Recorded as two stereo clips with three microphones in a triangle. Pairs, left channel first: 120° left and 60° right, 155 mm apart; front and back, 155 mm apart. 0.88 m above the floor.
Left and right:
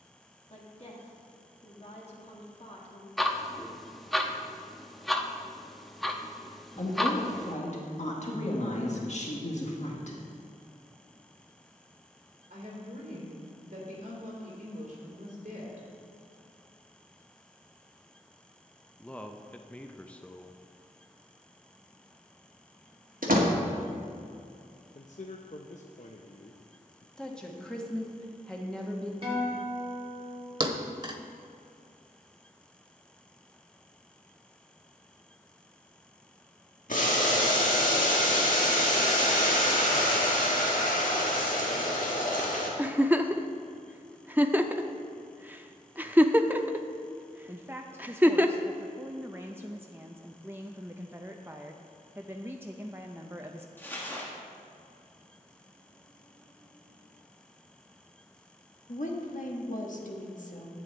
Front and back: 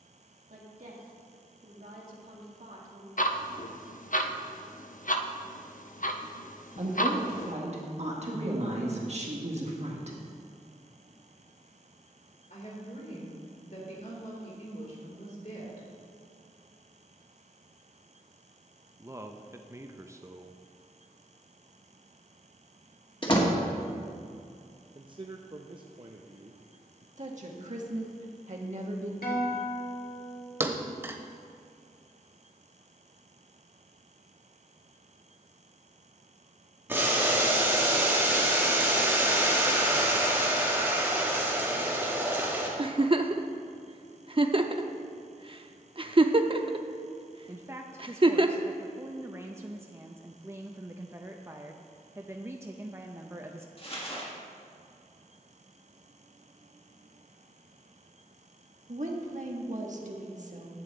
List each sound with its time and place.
0.5 s a woman speaking: 160° left, 2.0 m
3.2 s ticking: 30° left, 0.6 m
6.8 s a woman speaking: 145° left, 1.6 m
12.5 s a woman speaking: 30° right, 3 m
19.0 s a man speaking: 175° right, 0.6 m
23.2 s a door slam: 50° right, 1.5 m
24.9 s a man speaking: 130° left, 0.6 m
27.2 s a woman speaking: 155° right, 1.2 m
29.2 s a guitar: 10° right, 2 m
30.6 s a thud: 110° right, 0.8 m
36.9 s boiling: 105° left, 1.7 m
42.8 s a giggle: 135° right, 0.5 m
47.5 s a woman speaking: 125° right, 0.5 m
53.8 s crumpling: 45° left, 1.6 m
58.9 s a woman speaking: 145° left, 1.2 m